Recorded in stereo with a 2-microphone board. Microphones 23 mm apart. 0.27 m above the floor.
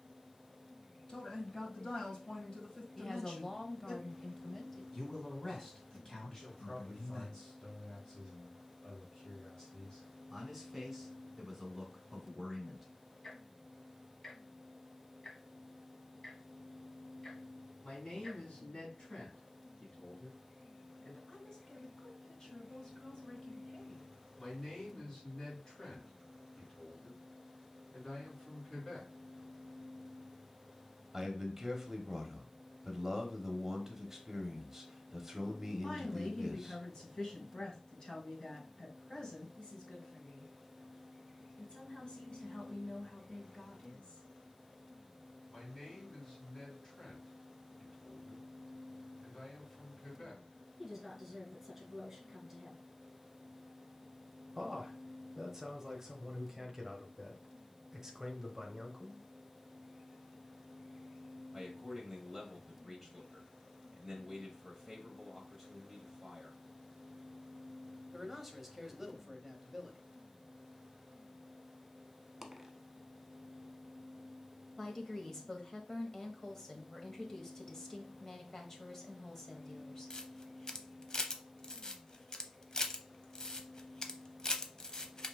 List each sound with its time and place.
1.1 s a woman speaking: 40° left (ahead or behind), 1.9 m
3.0 s a woman speaking: 10° left (ahead or behind), 0.9 m
4.9 s a man speaking: 25° left (ahead or behind), 2 m
6.3 s a man speaking: 40° left (ahead or behind), 3 m
10.3 s a man speaking: 5° right (ahead or behind), 3 m
13.2 s ticking: 25° left (ahead or behind), 1.4 m
17.8 s a man speaking: 40° left (ahead or behind), 2.5 m
21.3 s a woman speaking: 35° left (ahead or behind), 1.9 m
24.4 s a man speaking: 25° left (ahead or behind), 3.5 m
31.1 s a man speaking: 15° right (ahead or behind), 1.0 m
35.8 s a woman speaking: 30° left (ahead or behind), 2 m
39.6 s a woman speaking: 45° left (ahead or behind), 2 m
45.5 s a man speaking: 30° left (ahead or behind), 3.5 m
50.8 s a woman speaking: 10° right (ahead or behind), 3 m
54.5 s a man speaking: 20° right (ahead or behind), 1.1 m
61.5 s a man speaking: 5° left (ahead or behind), 1.0 m
68.1 s a man speaking: 10° right (ahead or behind), 1.0 m
72.4 s a dropped coin: 10° right (ahead or behind), 0.8 m
74.8 s a woman speaking: 25° left (ahead or behind), 1.1 m
80.1 s a camera shutter: 35° left (ahead or behind), 0.6 m